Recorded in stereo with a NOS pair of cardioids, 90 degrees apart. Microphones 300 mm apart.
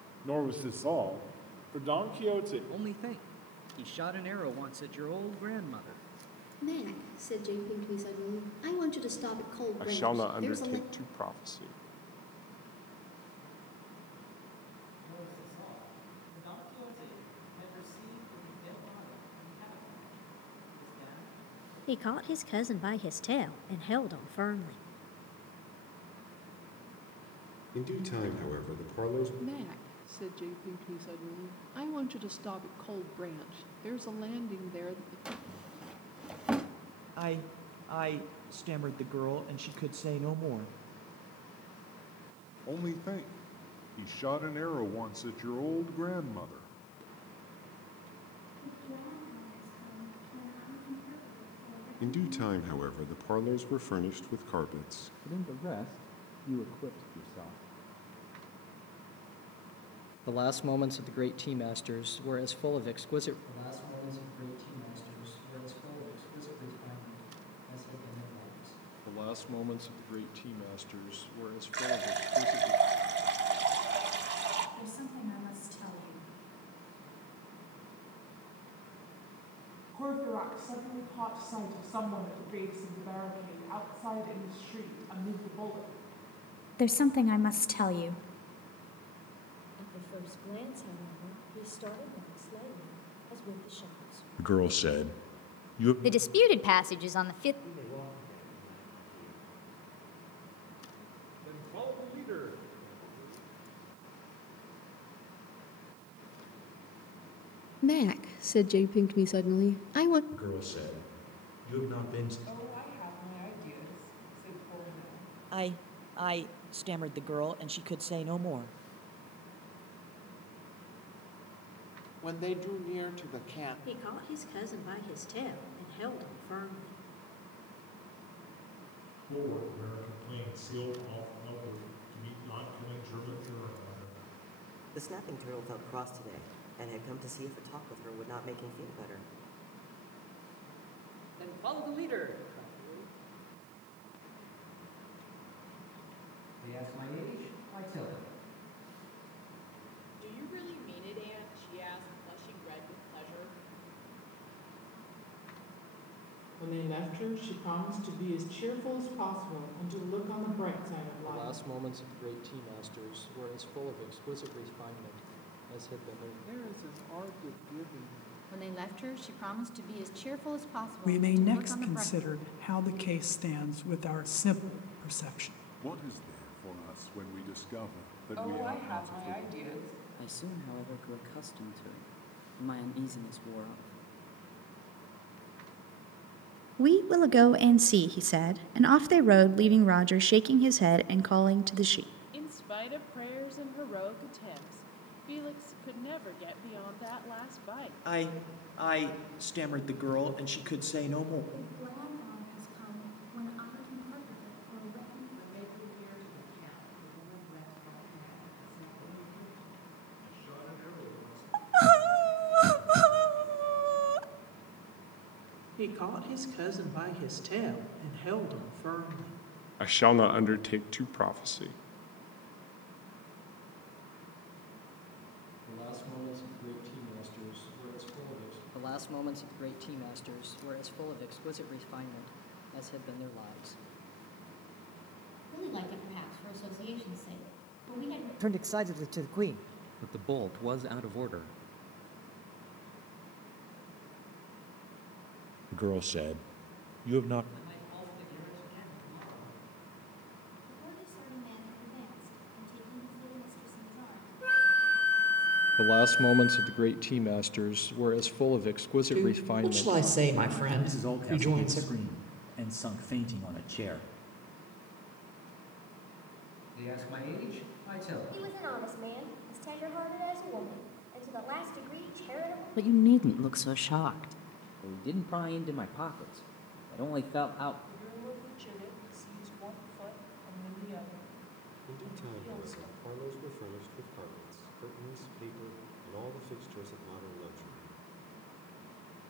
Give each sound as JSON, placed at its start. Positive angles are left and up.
{"t": 0.2, "sound": "a man speaking", "azimuth_deg": 0, "distance_m": 1.6}
{"t": 2.7, "sound": "a man speaking", "azimuth_deg": -45, "distance_m": 1.2}
{"t": 6.6, "sound": "a woman speaking", "azimuth_deg": 35, "distance_m": 3.0}
{"t": 9.8, "sound": "a man speaking", "azimuth_deg": 15, "distance_m": 0.6}
{"t": 15.0, "sound": "a man speaking", "azimuth_deg": 55, "distance_m": 7.5}
{"t": 21.9, "sound": "a woman speaking", "azimuth_deg": 45, "distance_m": 0.5}
{"t": 27.7, "sound": "a man speaking", "azimuth_deg": 35, "distance_m": 3.5}
{"t": 29.4, "sound": "a woman speaking", "azimuth_deg": -5, "distance_m": 1.5}
{"t": 35.2, "sound": "a drawer", "azimuth_deg": -5, "distance_m": 0.8}
{"t": 37.2, "sound": "a man speaking", "azimuth_deg": -65, "distance_m": 0.8}
{"t": 42.7, "sound": "a man speaking", "azimuth_deg": 10, "distance_m": 1.2}
{"t": 48.6, "sound": "a woman speaking", "azimuth_deg": 30, "distance_m": 9.0}
{"t": 52.0, "sound": "a man speaking", "azimuth_deg": 70, "distance_m": 0.9}
{"t": 55.2, "sound": "a man speaking", "azimuth_deg": 15, "distance_m": 1.0}
{"t": 60.3, "sound": "a man speaking", "azimuth_deg": 40, "distance_m": 0.7}
{"t": 63.5, "sound": "a man speaking", "azimuth_deg": 40, "distance_m": 6.5}
{"t": 69.0, "sound": "a man speaking", "azimuth_deg": 60, "distance_m": 1.4}
{"t": 71.7, "sound": "a running tap", "azimuth_deg": -35, "distance_m": 1.6}
{"t": 74.8, "sound": "a woman speaking", "azimuth_deg": 40, "distance_m": 8.0}
{"t": 79.9, "sound": "a woman speaking", "azimuth_deg": 0, "distance_m": 7.0}
{"t": 86.8, "sound": "a woman speaking", "azimuth_deg": 30, "distance_m": 1.2}
{"t": 89.8, "sound": "a woman speaking", "azimuth_deg": 20, "distance_m": 3.5}
{"t": 94.4, "sound": "a man speaking", "azimuth_deg": 55, "distance_m": 0.9}
{"t": 96.0, "sound": "a woman speaking", "azimuth_deg": 70, "distance_m": 0.7}
{"t": 97.6, "sound": "a man speaking", "azimuth_deg": 30, "distance_m": 3.5}
{"t": 101.5, "sound": "a man speaking", "azimuth_deg": -65, "distance_m": 3.0}
{"t": 107.8, "sound": "a woman speaking", "azimuth_deg": 30, "distance_m": 0.6}
{"t": 110.3, "sound": "a man speaking", "azimuth_deg": 55, "distance_m": 4.5}
{"t": 112.5, "sound": "a woman speaking", "azimuth_deg": 25, "distance_m": 6.5}
{"t": 115.5, "sound": "a man speaking", "azimuth_deg": -20, "distance_m": 0.5}
{"t": 122.2, "sound": "a woman speaking", "azimuth_deg": 20, "distance_m": 1.9}
{"t": 123.8, "sound": "a woman speaking", "azimuth_deg": 50, "distance_m": 2.5}
{"t": 129.3, "sound": "a man speaking", "azimuth_deg": 55, "distance_m": 9.5}
{"t": 134.9, "sound": "a man speaking", "azimuth_deg": -10, "distance_m": 2.5}
{"t": 141.4, "sound": "a man speaking", "azimuth_deg": -50, "distance_m": 3.0}
{"t": 146.6, "sound": "a man speaking", "azimuth_deg": 10, "distance_m": 7.5}
{"t": 150.2, "sound": "a woman speaking", "azimuth_deg": 25, "distance_m": 4.0}
{"t": 156.6, "sound": "a woman speaking", "azimuth_deg": 25, "distance_m": 3.5}
{"t": 161.3, "sound": "a man speaking", "azimuth_deg": -15, "distance_m": 2.5}
{"t": 166.4, "sound": "a man speaking", "azimuth_deg": -5, "distance_m": 2.5}
{"t": 168.5, "sound": "a woman speaking", "azimuth_deg": 0, "distance_m": 2.5}
{"t": 171.1, "sound": "a man speaking", "azimuth_deg": 70, "distance_m": 1.4}
{"t": 175.8, "sound": "a man speaking", "azimuth_deg": 5, "distance_m": 1.7}
{"t": 178.4, "sound": "a woman speaking", "azimuth_deg": -5, "distance_m": 7.0}
{"t": 180.2, "sound": "a man speaking", "azimuth_deg": 40, "distance_m": 1.4}
{"t": 186.8, "sound": "a woman speaking", "azimuth_deg": -45, "distance_m": 0.7}
{"t": 192.3, "sound": "a woman speaking", "azimuth_deg": 20, "distance_m": 1.6}
{"t": 198.1, "sound": "a man speaking", "azimuth_deg": 40, "distance_m": 1.9}
{"t": 201.5, "sound": "a woman speaking", "azimuth_deg": -15, "distance_m": 6.5}
{"t": 205.3, "sound": "a woman speaking", "azimuth_deg": 40, "distance_m": 10.0}
{"t": 209.0, "sound": "a man speaking", "azimuth_deg": 65, "distance_m": 9.5}
{"t": 211.5, "sound": "crying", "azimuth_deg": -65, "distance_m": 0.6}
{"t": 215.8, "sound": "a woman speaking", "azimuth_deg": -65, "distance_m": 3.0}
{"t": 219.8, "sound": "a man speaking", "azimuth_deg": 40, "distance_m": 0.8}
{"t": 225.7, "sound": "a man speaking", "azimuth_deg": 25, "distance_m": 9.5}
{"t": 228.7, "sound": "a man speaking", "azimuth_deg": 60, "distance_m": 1.5}
{"t": 235.5, "sound": "a woman speaking", "azimuth_deg": 20, "distance_m": 6.5}
{"t": 238.4, "sound": "a man speaking", "azimuth_deg": -10, "distance_m": 0.7}
{"t": 240.0, "sound": "a man speaking", "azimuth_deg": -40, "distance_m": 0.8}
{"t": 245.7, "sound": "a man speaking", "azimuth_deg": -25, "distance_m": 0.6}
{"t": 247.5, "sound": "a man speaking", "azimuth_deg": 55, "distance_m": 8.5}
{"t": 250.7, "sound": "a woman speaking", "azimuth_deg": 15, "distance_m": 7.5}
{"t": 254.4, "sound": "a flute", "azimuth_deg": 5, "distance_m": 3.0}
{"t": 255.8, "sound": "a man speaking", "azimuth_deg": 30, "distance_m": 0.8}
{"t": 259.1, "sound": "a woman speaking", "azimuth_deg": -25, "distance_m": 3.5}
{"t": 260.8, "sound": "a man speaking", "azimuth_deg": 10, "distance_m": 1.6}
{"t": 266.8, "sound": "a man speaking", "azimuth_deg": 55, "distance_m": 7.5}
{"t": 268.3, "sound": "a woman speaking", "azimuth_deg": -10, "distance_m": 5.0}
{"t": 272.8, "sound": "a woman speaking", "azimuth_deg": 65, "distance_m": 0.9}
{"t": 274.8, "sound": "a man speaking", "azimuth_deg": 15, "distance_m": 0.9}
{"t": 277.9, "sound": "a woman speaking", "azimuth_deg": 0, "distance_m": 6.0}
{"t": 281.9, "sound": "a man speaking", "azimuth_deg": -20, "distance_m": 3.5}